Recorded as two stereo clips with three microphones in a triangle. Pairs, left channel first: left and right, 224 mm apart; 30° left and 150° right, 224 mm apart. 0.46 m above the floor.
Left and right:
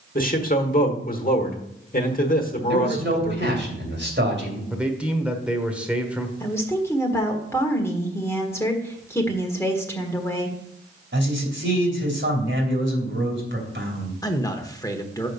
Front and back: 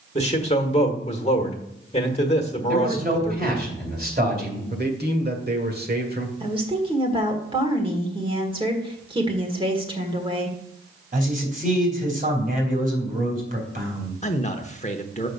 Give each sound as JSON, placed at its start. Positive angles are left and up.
{"t": 0.1, "sound": "a man speaking", "azimuth_deg": 70, "distance_m": 1.3}
{"t": 2.7, "sound": "a man speaking", "azimuth_deg": -110, "distance_m": 2.5}
{"t": 4.7, "sound": "a man speaking", "azimuth_deg": -175, "distance_m": 1.3}
{"t": 6.4, "sound": "a woman speaking", "azimuth_deg": 160, "distance_m": 1.5}
{"t": 11.1, "sound": "a man speaking", "azimuth_deg": -105, "distance_m": 2.5}
{"t": 14.2, "sound": "a man speaking", "azimuth_deg": 30, "distance_m": 0.8}